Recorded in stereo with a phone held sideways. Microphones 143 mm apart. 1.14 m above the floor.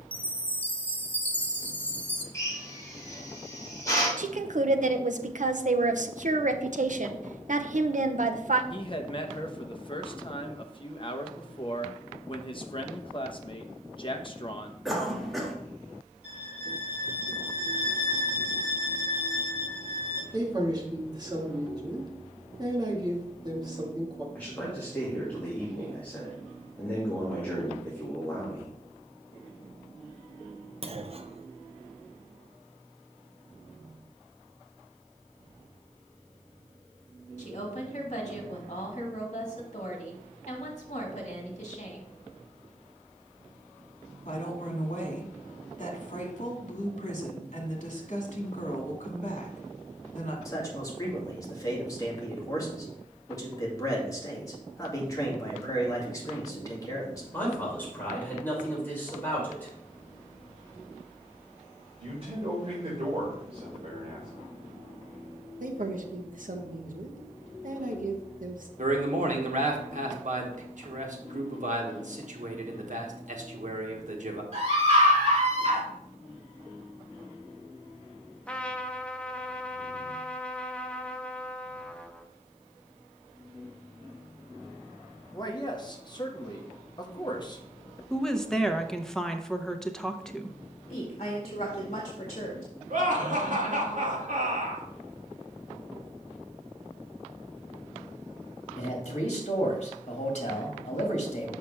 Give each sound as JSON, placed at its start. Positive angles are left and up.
{"t": 0.1, "sound": "a chime", "side_deg": 10, "distance_m": 0.7}
{"t": 2.3, "sound": "a drill", "side_deg": 25, "distance_m": 3.0}
{"t": 4.2, "sound": "a woman speaking", "side_deg": -60, "distance_m": 0.6}
{"t": 8.7, "sound": "a man speaking", "side_deg": 35, "distance_m": 0.8}
{"t": 14.8, "sound": "a cough", "side_deg": 0, "distance_m": 1.7}
{"t": 16.2, "sound": "a violin", "side_deg": -10, "distance_m": 4.0}
{"t": 20.3, "sound": "a man speaking", "side_deg": -30, "distance_m": 1.6}
{"t": 24.4, "sound": "a man speaking", "side_deg": 10, "distance_m": 2.0}
{"t": 30.8, "sound": "a clunk", "side_deg": -45, "distance_m": 0.5}
{"t": 37.4, "sound": "a woman speaking", "side_deg": 55, "distance_m": 2.0}
{"t": 44.2, "sound": "a woman speaking", "side_deg": 60, "distance_m": 2.0}
{"t": 50.5, "sound": "a man speaking", "side_deg": 25, "distance_m": 2.0}
{"t": 57.3, "sound": "a man speaking", "side_deg": 15, "distance_m": 3.5}
{"t": 62.0, "sound": "a man speaking", "side_deg": -45, "distance_m": 3.5}
{"t": 65.6, "sound": "a man speaking", "side_deg": -70, "distance_m": 1.1}
{"t": 68.8, "sound": "a man speaking", "side_deg": -60, "distance_m": 1.4}
{"t": 74.5, "sound": "a scream", "side_deg": -50, "distance_m": 3.0}
{"t": 78.5, "sound": "a trumpet", "side_deg": 5, "distance_m": 0.6}
{"t": 85.3, "sound": "a man speaking", "side_deg": 30, "distance_m": 1.2}
{"t": 88.1, "sound": "a woman speaking", "side_deg": 5, "distance_m": 0.6}
{"t": 90.9, "sound": "a woman speaking", "side_deg": 50, "distance_m": 1.7}
{"t": 92.9, "sound": "laughter", "side_deg": -65, "distance_m": 2.5}
{"t": 98.8, "sound": "a man speaking", "side_deg": 50, "distance_m": 2.0}